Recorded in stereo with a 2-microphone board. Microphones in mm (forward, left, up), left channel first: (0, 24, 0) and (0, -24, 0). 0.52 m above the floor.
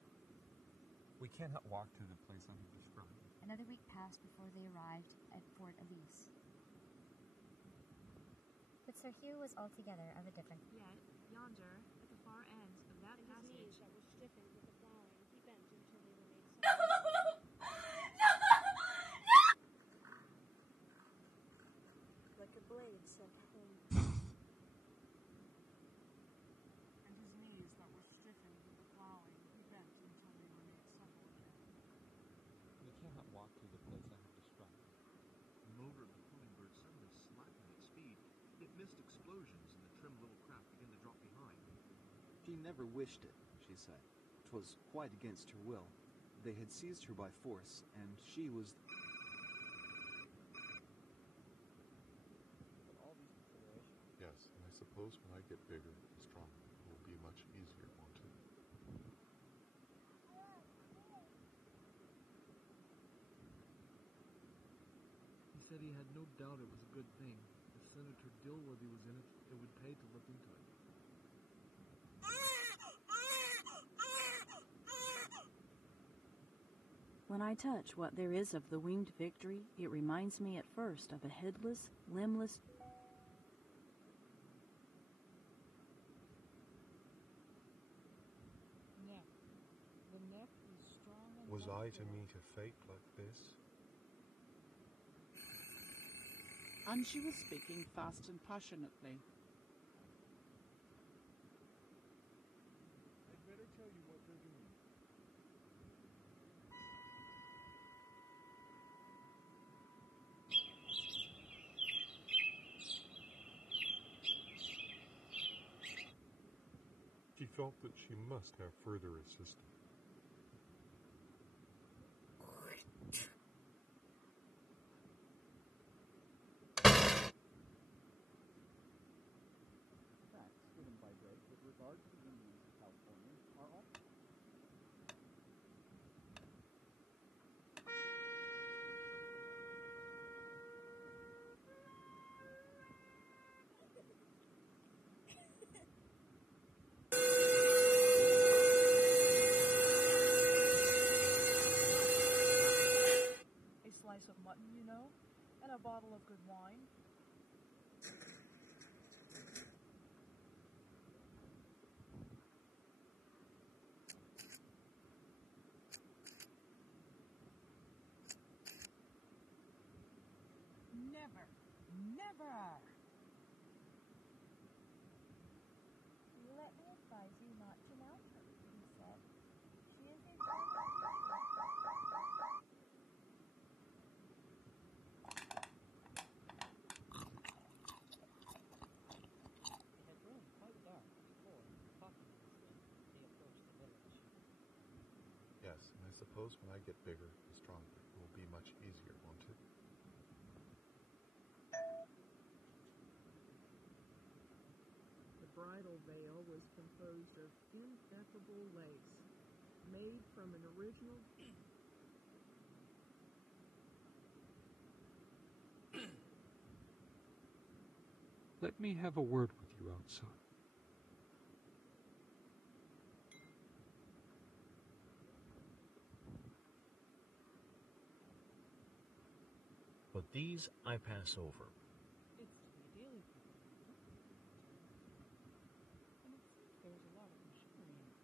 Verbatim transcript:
We cannot walk to the place I have described. Another week passed before they arrived at Fort Elise. But Sir Hugh was altogether of a different... Yet, yonder, at the far end of that passage... His knees that were stiffened with the plowing, he bent until they were made solid. No! No! No! Like a blade sent home. And his knees that were stiffened with the plowing, he bent until they were made supple again. We cannot walk to the place I have described. The motor of the Hummingbird suddenly slackened its speed. It missed explosions, and the trim little craft began to drop behind. She never wished it, she said. 'Twas quite against her will. They had seized her by force, and she was... Yes, and I suppose when I get bigger and stronger, it will be much easier, won't it? He said he had no doubt it was a good thing. If Senator Dilworthy was in it, it would pay to look into it. When I touch what there is of the winged Victory, it reminds me at first of a headless, limbless... neck. The neck is strong and... Was I to meet a fate like this? And she was speaking fast and passionately. I'd better tell you what they're doing. She felt that she must have further assistance. Of mutton, you know, and a bottle of good wine. Never, never. Let me advise you not to mount her, he said. She is a very... Yes, and I suppose when I get bigger and stronger, it will be much easier, won't it? The bridal veil was composed of ineffable lace, made from an original... Let me have a word with you outside. But these I pass over. It's to be daily. And it seems there's a lot of machinery in it.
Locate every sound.
1.2 s a man speaking: 60° right (ahead or behind); by 3.3 s 80° right
3.4 s a woman speaking: 70° left (ahead or behind)
8.9 s a woman speaking: 60° left (ahead or behind)
10.7 s a woman speaking: 25° left (ahead or behind)
13.2 s a woman speaking: 20° right (ahead or behind)
16.6 s a scream: 20° right (ahead or behind)
19.6 s scissors: 80° right
22.4 s a woman speaking: 60° left (ahead or behind)
23.9 s an explosion: centre (ahead or behind)
27.1 s a woman speaking: 55° right (ahead or behind)
32.8 s a man speaking: centre (ahead or behind)
35.6 s a man speaking: 20° left (ahead or behind)
42.5 s a man speaking: 10° right (ahead or behind)
48.9 s typing on a keyboard: 85° left
52.9 s a man speaking: 45° left (ahead or behind)
54.2 s a man speaking: 30° left (ahead or behind)
60.2 s a child speaking: 60° right (ahead or behind)
65.5 s a man speaking: 35° left (ahead or behind)
72.2 s a baby crying: 70° right (ahead or behind)
77.3 s a woman speaking: 25° left (ahead or behind)
82.7 s a ringtone: 5° right (ahead or behind)
89.0 s a woman speaking: 40° right (ahead or behind)
91.5 s a man speaking: 30° right (ahead or behind)
95.3 s a phone ringing: 75° left (ahead or behind)
96.9 s a woman speaking: 15° left (ahead or behind)
103.3 s a man speaking: 15° right (ahead or behind)
106.7 s a trumpet: 75° left (ahead or behind)
110.5 s a bird: 20° right (ahead or behind)
117.4 s a man speaking: 50° right (ahead or behind)
122.4 s throat clearing: 45° left (ahead or behind)
126.8 s a door slam: 10° right (ahead or behind)
130.2 s a man speaking: 85° right
133.9 s a clunk: 15° right (ahead or behind)
137.9 s a trumpet: 70° left (ahead or behind)
141.7 s a flute: 25° left (ahead or behind)
143.7 s a cough: 45° left (ahead or behind)
147.1 s an alarm: 35° right (ahead or behind)
153.8 s a woman speaking: 30° left (ahead or behind)
158.0 s a cupboard door: 65° left (ahead or behind)
164.1 s a camera shutter: 75° right (ahead or behind)
170.9 s a woman speaking: 40° left (ahead or behind)
176.4 s a woman speaking: 70° left (ahead or behind)
180.4 s an alarm: 60° right (ahead or behind)
185.2 s crushing: 10° right (ahead or behind)
187.1 s chewing: 30° left (ahead or behind)
190.0 s a man speaking: 45° right (ahead or behind)
195.6 s a man speaking: 35° left (ahead or behind)
201.7 s a doorbell: 65° left (ahead or behind)
205.4 s a woman speaking: 60° right (ahead or behind)
211.4 s throat clearing: 5° left (ahead or behind)
215.9 s throat clearing: 15° right (ahead or behind)
218.6 s a man speaking: 25° right (ahead or behind)
223.3 s a clink: 25° right (ahead or behind)
230.1 s a man speaking: 35° right (ahead or behind)
232.4 s a woman speaking: 35° left (ahead or behind)